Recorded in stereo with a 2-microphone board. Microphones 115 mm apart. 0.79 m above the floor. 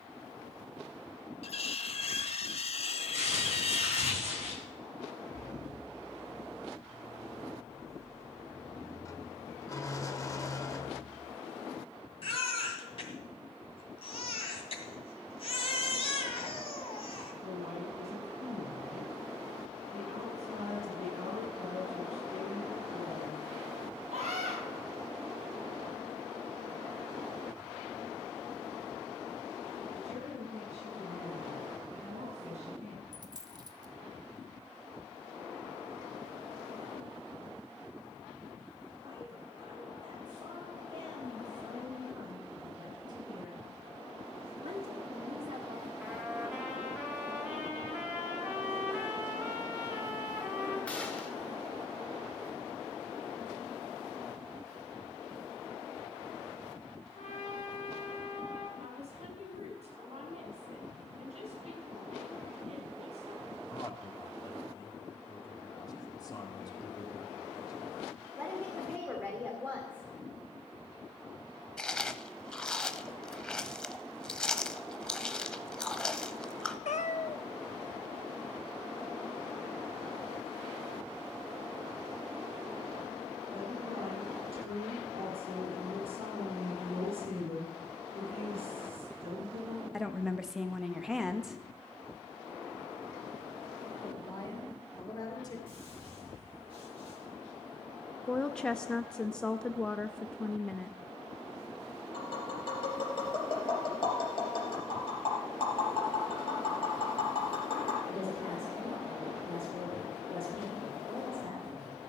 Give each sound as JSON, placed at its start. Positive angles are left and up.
{"t": 1.4, "sound": "cutlery clinking", "side_deg": 60, "distance_m": 0.5}
{"t": 3.1, "sound": "crumpling", "side_deg": -70, "distance_m": 8.0}
{"t": 5.3, "sound": "a sliding door", "side_deg": 30, "distance_m": 1.1}
{"t": 12.2, "sound": "a baby crying", "side_deg": 55, "distance_m": 2.0}
{"t": 17.4, "sound": "a woman speaking", "side_deg": -65, "distance_m": 6.0}
{"t": 24.1, "sound": "a scream", "side_deg": -80, "distance_m": 4.5}
{"t": 29.9, "sound": "a woman speaking", "side_deg": -85, "distance_m": 6.5}
{"t": 33.1, "sound": "a dropped coin", "side_deg": -35, "distance_m": 1.2}
{"t": 39.0, "sound": "a woman speaking", "side_deg": -35, "distance_m": 5.0}
{"t": 44.6, "sound": "a woman speaking", "side_deg": -65, "distance_m": 2.0}
{"t": 46.0, "sound": "a trumpet", "side_deg": -15, "distance_m": 4.0}
{"t": 50.9, "sound": "a gunshot", "side_deg": 10, "distance_m": 1.9}
{"t": 57.1, "sound": "a trumpet", "side_deg": 70, "distance_m": 4.5}
{"t": 58.8, "sound": "a woman speaking", "side_deg": -65, "distance_m": 5.5}
{"t": 63.7, "sound": "a man speaking", "side_deg": 35, "distance_m": 1.8}
{"t": 68.4, "sound": "a woman speaking", "side_deg": -20, "distance_m": 2.0}
{"t": 71.8, "sound": "chewing", "side_deg": 5, "distance_m": 0.6}
{"t": 76.8, "sound": "a cat meowing", "side_deg": 80, "distance_m": 0.6}
{"t": 83.5, "sound": "a woman speaking", "side_deg": -55, "distance_m": 6.0}
{"t": 89.9, "sound": "a woman speaking", "side_deg": -5, "distance_m": 0.7}
{"t": 94.0, "sound": "a woman speaking", "side_deg": 35, "distance_m": 3.0}
{"t": 95.7, "sound": "a gunshot", "side_deg": -50, "distance_m": 7.0}
{"t": 98.3, "sound": "a woman speaking", "side_deg": 5, "distance_m": 0.5}
{"t": 102.1, "sound": "tapping", "side_deg": 50, "distance_m": 3.0}
{"t": 108.1, "sound": "a woman speaking", "side_deg": -55, "distance_m": 2.5}